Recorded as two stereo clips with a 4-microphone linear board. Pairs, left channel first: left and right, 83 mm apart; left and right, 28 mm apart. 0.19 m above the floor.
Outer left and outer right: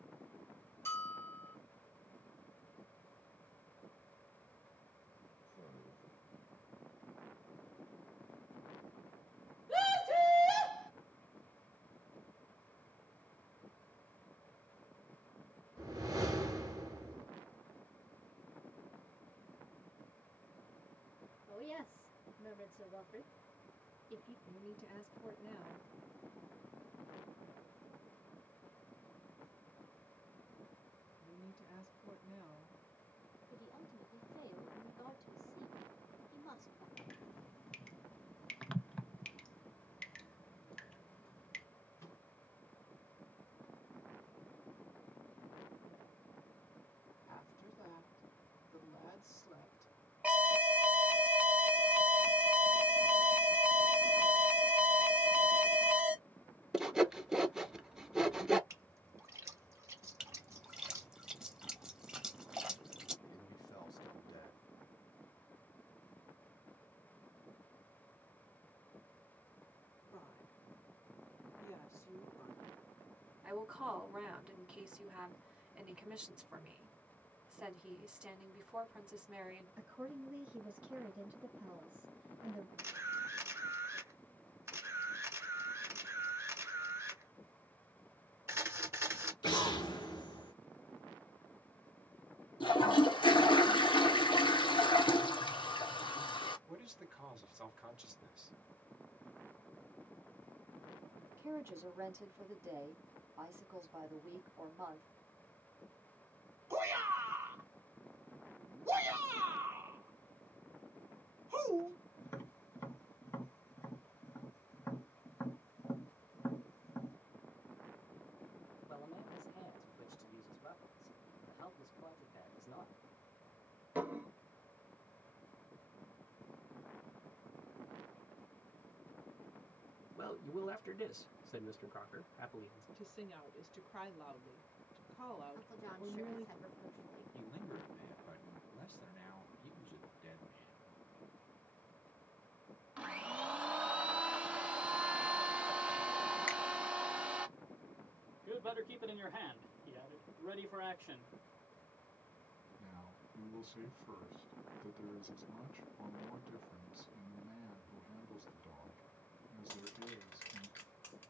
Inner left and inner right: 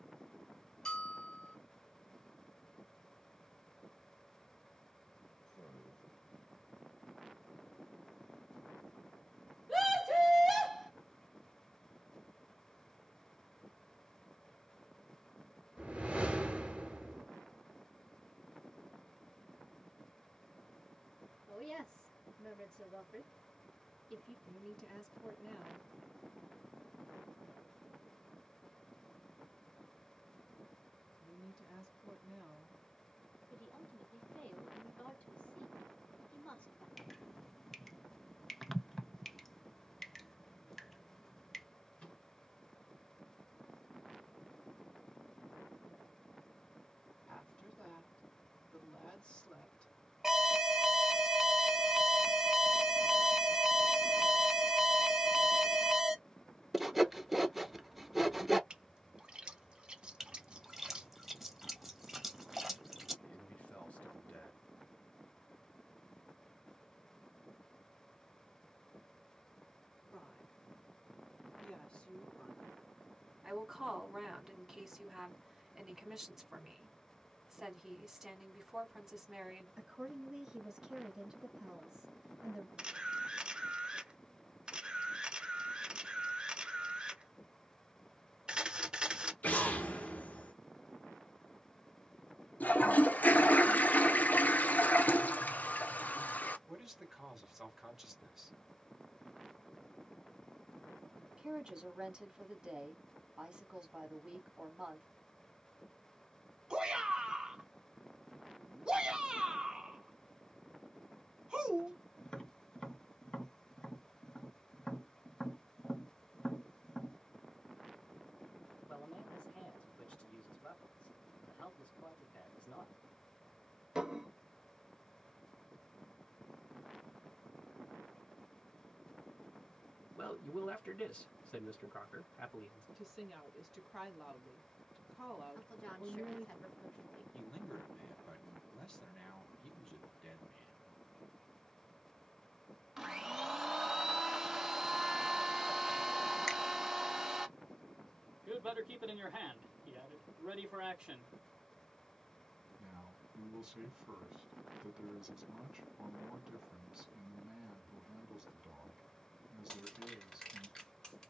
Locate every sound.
0.8 s a bell: 30° left (ahead or behind), 1.7 m
5.5 s a man speaking: 25° left (ahead or behind), 1.6 m
9.7 s a scream: 5° left (ahead or behind), 1.1 m
15.8 s a whoosh: 50° right (ahead or behind), 1.1 m
21.5 s a woman speaking: 20° left (ahead or behind), 1.6 m
24.4 s a woman speaking: 15° left (ahead or behind), 1.5 m
31.2 s a woman speaking: 10° left (ahead or behind), 1.9 m
33.5 s a woman speaking: 45° left (ahead or behind), 1.8 m
37.0 s dripping: 10° left (ahead or behind), 0.6 m
42.0 s a microwave: 35° left (ahead or behind), 1.2 m
47.3 s a woman speaking: 40° left (ahead or behind), 1.9 m
50.2 s an alarm: 15° right (ahead or behind), 0.8 m
56.7 s sawing: 10° right (ahead or behind), 0.6 m
58.7 s a splash: 35° right (ahead or behind), 0.9 m
60.2 s a splash: 10° right (ahead or behind), 1.1 m
63.2 s a man speaking: 55° left (ahead or behind), 1.7 m
70.1 s a woman speaking: 35° left (ahead or behind), 1.6 m
73.4 s a woman speaking: 10° right (ahead or behind), 1.3 m
79.8 s a woman speaking: 20° right (ahead or behind), 1.1 m
82.8 s a camera shutter: 35° right (ahead or behind), 1.0 m
89.4 s an explosion: 65° left (ahead or behind), 1.2 m
92.6 s a toilet flushing: 80° left, 0.5 m
96.7 s a man speaking: 10° right (ahead or behind), 1.6 m
101.4 s a woman speaking: 30° right (ahead or behind), 1.7 m
106.7 s a shout: 30° right (ahead or behind), 1.4 m
112.2 s tapping: 30° left (ahead or behind), 1.2 m
118.9 s a man speaking: 40° left (ahead or behind), 2 m
124.0 s dishes clattering: 20° right (ahead or behind), 0.7 m
130.2 s a man speaking: 40° left (ahead or behind), 2 m
132.9 s a woman speaking: 5° left (ahead or behind), 1.1 m
135.5 s a woman speaking: 35° left (ahead or behind), 1.4 m
137.3 s a man speaking: 20° left (ahead or behind), 1.1 m
143.0 s a blender: 15° right (ahead or behind), 0.7 m
146.5 s a finger snap: 20° left (ahead or behind), 0.8 m
148.5 s a man speaking: 25° right (ahead or behind), 1.1 m
152.8 s a man speaking: 20° right (ahead or behind), 1.7 m
159.7 s crushing: 25° left (ahead or behind), 1.8 m